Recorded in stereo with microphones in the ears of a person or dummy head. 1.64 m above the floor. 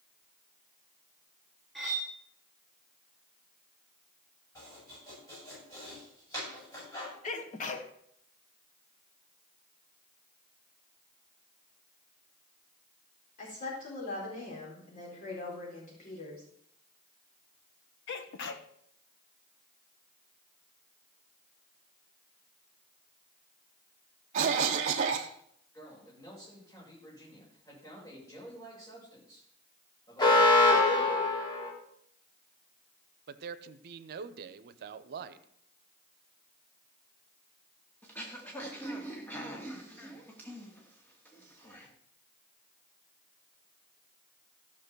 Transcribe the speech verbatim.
I slept till eleven a m and then hurried over again to Peter's. Garland of Nelson County, Virginia, had found a jelly-like substance. But there can be no day without light.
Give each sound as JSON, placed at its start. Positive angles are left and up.
{"t": 1.8, "sound": "cutlery clinking", "side_deg": -5, "distance_m": 1.8}
{"t": 4.5, "sound": "chopping", "side_deg": 15, "distance_m": 8.0}
{"t": 7.2, "sound": "a sneeze", "side_deg": 50, "distance_m": 1.6}
{"t": 13.4, "sound": "a woman speaking", "side_deg": 40, "distance_m": 4.5}
{"t": 18.1, "sound": "a sneeze", "side_deg": 80, "distance_m": 1.2}
{"t": 24.3, "sound": "a cough", "side_deg": -45, "distance_m": 0.7}
{"t": 25.7, "sound": "a man speaking", "side_deg": 15, "distance_m": 6.5}
{"t": 30.2, "sound": "an alarm", "side_deg": 20, "distance_m": 3.0}
{"t": 33.3, "sound": "a man speaking", "side_deg": -60, "distance_m": 0.8}
{"t": 38.0, "sound": "throat clearing", "side_deg": 5, "distance_m": 1.8}